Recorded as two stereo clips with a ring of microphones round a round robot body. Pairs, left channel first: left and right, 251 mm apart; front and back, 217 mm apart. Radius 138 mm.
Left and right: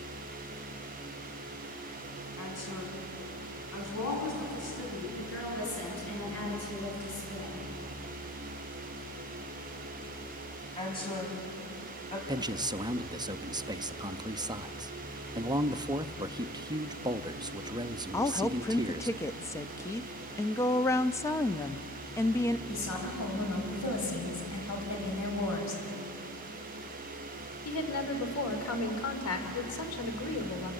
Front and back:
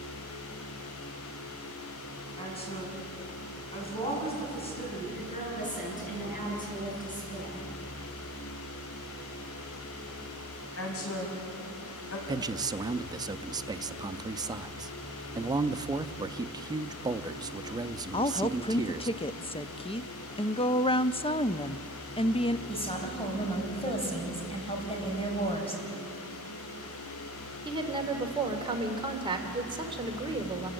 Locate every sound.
2.4 s a woman speaking: 65° left, 7 m
5.2 s a woman speaking: 55° left, 9 m
10.8 s a woman speaking: 20° left, 5.5 m
12.3 s a man speaking: 140° right, 0.6 m
18.1 s a woman speaking: 25° left, 0.6 m
22.7 s a woman speaking: 65° left, 5 m
27.6 s a woman speaking: 115° left, 2.5 m